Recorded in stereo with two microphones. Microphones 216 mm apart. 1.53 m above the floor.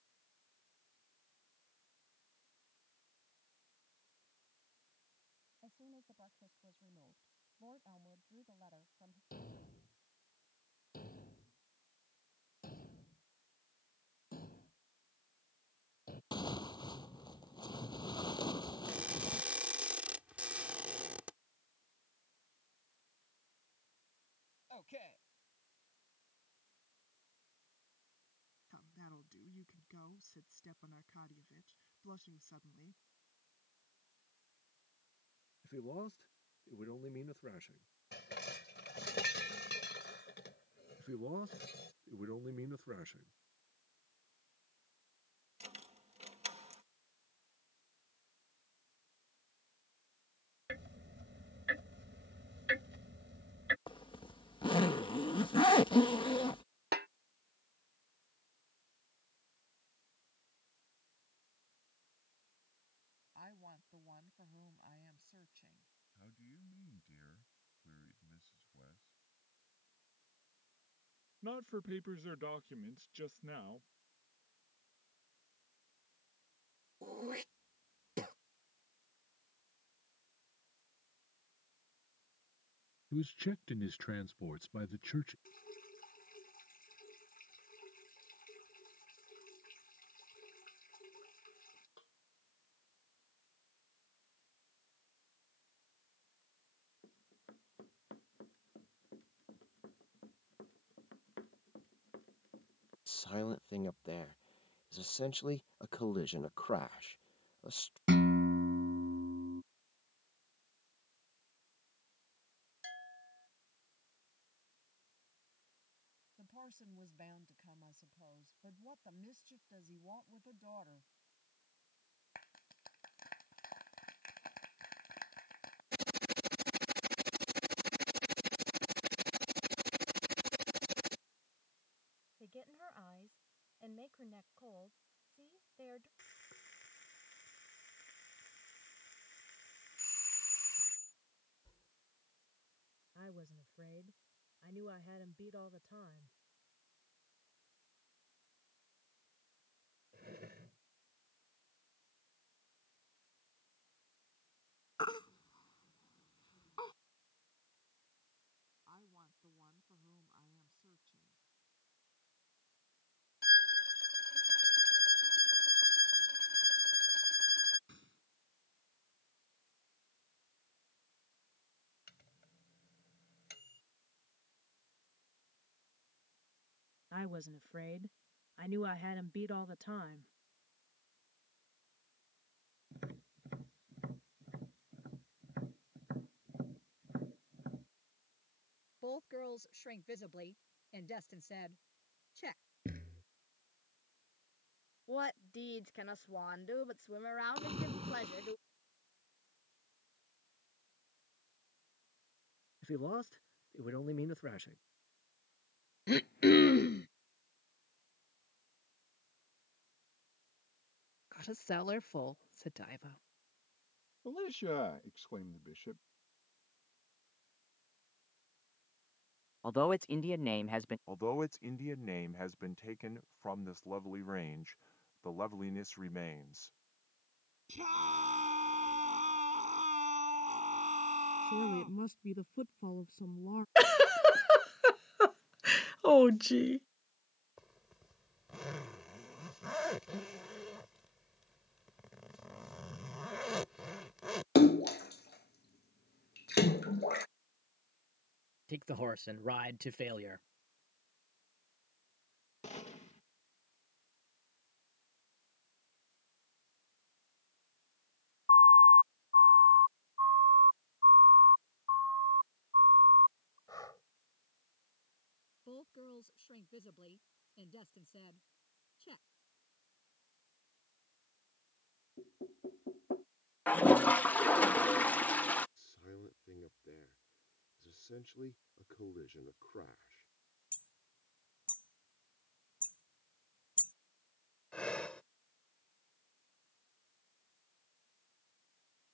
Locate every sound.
5.6 s a woman speaking: 25° right (ahead or behind)
9.3 s a thud: 45° left (ahead or behind)
16.3 s tearing paper: 20° left (ahead or behind)
18.9 s crushing: 5° right (ahead or behind)
24.7 s a man speaking: 35° left (ahead or behind)
28.7 s a woman speaking: 85° left
35.6 s a man speaking: 55° left (ahead or behind)
38.1 s dishes clattering: 55° left (ahead or behind)
41.0 s a man speaking: 80° right
45.6 s keys jangling: 30° right (ahead or behind)
50.7 s ticking: 65° right (ahead or behind)
53.9 s a zipper: 25° left (ahead or behind)
56.9 s a snare drum: 50° right (ahead or behind)
63.4 s a woman speaking: 50° right (ahead or behind)
66.2 s a man speaking: 70° left (ahead or behind)
71.4 s a man speaking: 70° right (ahead or behind)
77.0 s throat clearing: 40° right (ahead or behind)
83.1 s a man speaking: 70° left (ahead or behind)
85.5 s dripping: 45° left (ahead or behind)
92.0 s a snare drum: 75° left (ahead or behind)
97.0 s running footsteps: 80° left
103.1 s a man speaking: 25° left (ahead or behind)
108.1 s a guitar: 65° right (ahead or behind)
112.8 s a bell: 80° right
116.4 s a woman speaking: 40° right (ahead or behind)
122.3 s a clap: 45° left (ahead or behind)
125.9 s typing on a keyboard: 50° right (ahead or behind)
132.4 s a woman speaking: 10° right (ahead or behind)
136.2 s frying: 65° left (ahead or behind)
140.0 s a doorbell: 15° left (ahead or behind)
141.7 s a whoosh: 20° left (ahead or behind)
143.2 s a woman speaking: 85° right
150.1 s a drawer: 50° right (ahead or behind)
155.0 s a baby crying: 20° left (ahead or behind)
158.9 s a woman speaking: 25° right (ahead or behind)
163.4 s a violin: 50° left (ahead or behind)
167.9 s a gunshot: 70° right (ahead or behind)
172.1 s a microwave: 55° left (ahead or behind)
177.1 s a woman speaking: 65° right (ahead or behind)
182.9 s tapping: 60° right (ahead or behind)
189.0 s a woman speaking: 50° left (ahead or behind)
192.8 s a thud: 45° right (ahead or behind)
195.1 s a woman speaking: 65° left (ahead or behind)
197.6 s a splash: 30° right (ahead or behind)
202.8 s a man speaking: 70° left (ahead or behind)
206.1 s throat clearing: 50° left (ahead or behind)
211.3 s a woman speaking: 50° left (ahead or behind)
214.2 s a man speaking: 30° left (ahead or behind)
219.6 s a man speaking: 5° left (ahead or behind)
221.1 s a man speaking: 15° left (ahead or behind)
227.7 s a scream: 35° right (ahead or behind)
231.4 s a woman speaking: 45° left (ahead or behind)
233.8 s a giggle: centre (ahead or behind)
237.6 s a zipper: centre (ahead or behind)
244.6 s a splash: 50° left (ahead or behind)
248.7 s a man speaking: 45° right (ahead or behind)
252.6 s a gunshot: 35° left (ahead or behind)
258.5 s a siren: 35° left (ahead or behind); by 263.6 s 75° left (ahead or behind)
263.7 s breathing: 15° left (ahead or behind)
265.7 s a woman speaking: 25° left (ahead or behind)
272.2 s knocking: 75° left (ahead or behind)
273.7 s a toilet flushing: 10° left (ahead or behind)
275.8 s a man speaking: 75° left (ahead or behind)
280.7 s hammering: 5° left (ahead or behind)
284.7 s breathing: 5° left (ahead or behind)